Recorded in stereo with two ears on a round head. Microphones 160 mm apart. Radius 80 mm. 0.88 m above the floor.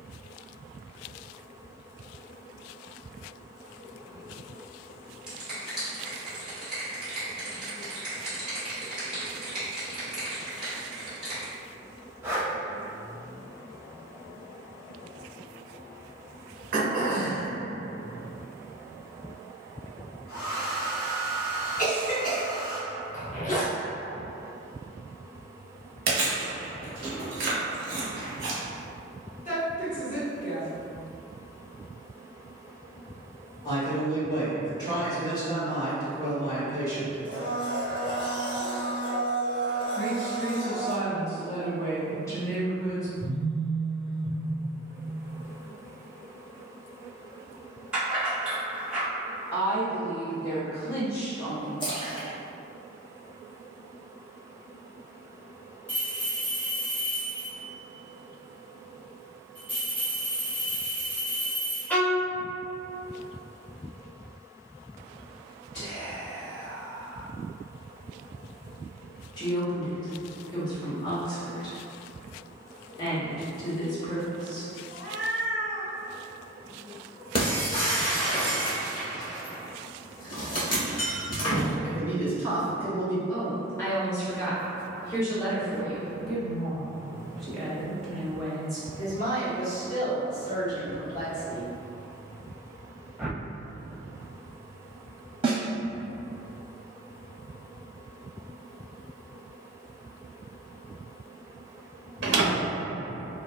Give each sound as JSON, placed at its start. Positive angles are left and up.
{"t": 5.3, "sound": "a finger snap", "side_deg": -5, "distance_m": 1.1}
{"t": 12.2, "sound": "breathing", "side_deg": -15, "distance_m": 0.7}
{"t": 16.7, "sound": "throat clearing", "side_deg": -50, "distance_m": 0.8}
{"t": 20.3, "sound": "a hair dryer", "side_deg": 60, "distance_m": 1.5}
{"t": 21.8, "sound": "a cough", "side_deg": 45, "distance_m": 1.5}
{"t": 23.1, "sound": "a zipper", "side_deg": 45, "distance_m": 0.6}
{"t": 26.1, "sound": "chewing", "side_deg": -55, "distance_m": 1.0}
{"t": 29.4, "sound": "a woman speaking", "side_deg": 45, "distance_m": 1.2}
{"t": 33.6, "sound": "a man speaking", "side_deg": 20, "distance_m": 1.1}
{"t": 37.2, "sound": "a blender", "side_deg": 30, "distance_m": 0.7}
{"t": 40.0, "sound": "a woman speaking", "side_deg": 20, "distance_m": 0.8}
{"t": 43.2, "sound": "a phone buzzing", "side_deg": 70, "distance_m": 1.5}
{"t": 47.9, "sound": "keys jangling", "side_deg": -5, "distance_m": 1.0}
{"t": 49.5, "sound": "a woman speaking", "side_deg": 60, "distance_m": 1.4}
{"t": 51.8, "sound": "a splash", "side_deg": 25, "distance_m": 0.8}
{"t": 55.9, "sound": "a bell", "side_deg": 10, "distance_m": 1.2}
{"t": 61.9, "sound": "a violin", "side_deg": 5, "distance_m": 0.6}
{"t": 65.7, "sound": "whispering", "side_deg": 60, "distance_m": 1.1}
{"t": 69.4, "sound": "a woman speaking", "side_deg": 25, "distance_m": 0.8}
{"t": 74.9, "sound": "a cat meowing", "side_deg": 75, "distance_m": 1.9}
{"t": 77.3, "sound": "breaking glass", "side_deg": 30, "distance_m": 1.0}
{"t": 81.8, "sound": "a man speaking", "side_deg": -10, "distance_m": 0.7}
{"t": 83.3, "sound": "a woman speaking", "side_deg": 15, "distance_m": 0.8}
{"t": 86.2, "sound": "a woman speaking", "side_deg": 0, "distance_m": 0.7}
{"t": 89.0, "sound": "a woman speaking", "side_deg": 50, "distance_m": 1.3}
{"t": 93.2, "sound": "a whoosh", "side_deg": 0, "distance_m": 0.6}
{"t": 95.4, "sound": "a snare drum", "side_deg": -30, "distance_m": 0.8}
{"t": 102.2, "sound": "a door slam", "side_deg": -75, "distance_m": 0.8}